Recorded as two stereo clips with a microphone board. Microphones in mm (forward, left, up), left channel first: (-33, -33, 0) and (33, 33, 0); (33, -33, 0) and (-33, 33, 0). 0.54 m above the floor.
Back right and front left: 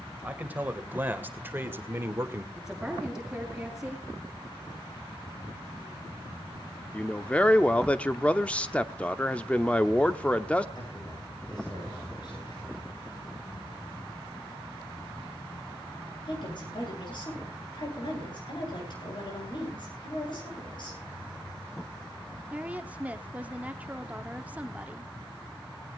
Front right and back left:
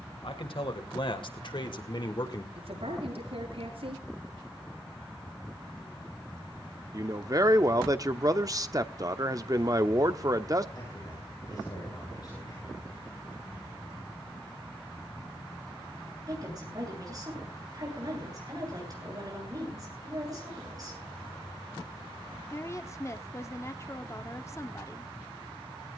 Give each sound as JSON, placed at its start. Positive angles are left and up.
{"t": 0.2, "sound": "a man speaking", "azimuth_deg": -30, "distance_m": 2.5}
{"t": 2.5, "sound": "a woman speaking", "azimuth_deg": 130, "distance_m": 6.5}
{"t": 6.9, "sound": "a man speaking", "azimuth_deg": 155, "distance_m": 1.0}
{"t": 10.8, "sound": "a man speaking", "azimuth_deg": -95, "distance_m": 10.0}
{"t": 16.3, "sound": "a woman speaking", "azimuth_deg": -175, "distance_m": 9.0}
{"t": 22.5, "sound": "a woman speaking", "azimuth_deg": -20, "distance_m": 1.2}